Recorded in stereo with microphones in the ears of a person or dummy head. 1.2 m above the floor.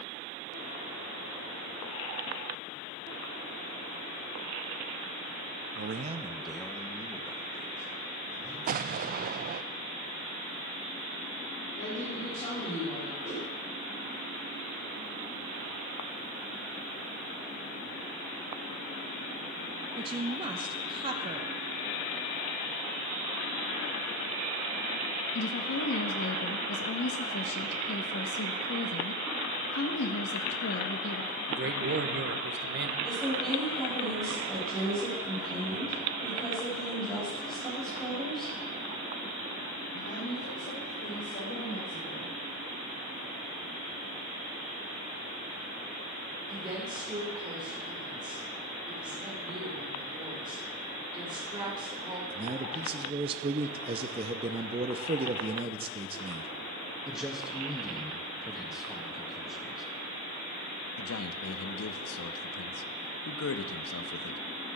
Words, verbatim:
Marianne and Dale knew about this. When did you tell me you wanted to? But you must have her. And if a whole year's labour was only sufficient to pay for a suit of clothing, how many years of toil would be required? The Great War in Europe was demanding. Is there any evidence that Joseph complained because of the injustice of his brothers? Let me fix it for you several months ago. Events still close to us. It's not needed in the forest. And scraps all. Now the pieces were as brilliant as if they had been on board a frigate of the United States Navy. A just wounding prevents further conclusions. The giant made him give the sword to the prince, who girded himself with it,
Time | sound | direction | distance
5.8 | a man speaking | 55° right (ahead or behind) | 0.5 m
8.7 | an explosion | 45° right (ahead or behind) | 0.5 m
11.8 | a woman speaking | 40° left (ahead or behind) | 4.5 m
13.2 | a whoosh | 20° right (ahead or behind) | 6 m
20.0 | a woman speaking | 30° right (ahead or behind) | 0.8 m
25.4 | a woman speaking | 80° left | 1.2 m
31.5 | a man speaking | 55° right (ahead or behind) | 1.0 m
33.0 | a woman speaking | centre (ahead or behind) | 6 m
39.9 | a woman speaking | 45° left (ahead or behind) | 4 m
46.5 | a woman speaking | 25° right (ahead or behind) | 3.5 m
52.3 | a man speaking | 30° right (ahead or behind) | 0.7 m
57.1 | a man speaking | centre (ahead or behind) | 1.3 m
61.0 | a man speaking | 85° left | 0.9 m